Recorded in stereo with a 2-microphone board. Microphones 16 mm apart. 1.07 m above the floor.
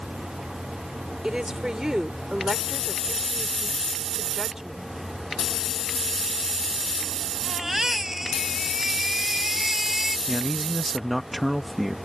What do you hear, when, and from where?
1.2 s a woman speaking: 35° right (ahead or behind)
7.4 s a baby crying: 30° right (ahead or behind)
10.3 s a man speaking: 15° left (ahead or behind)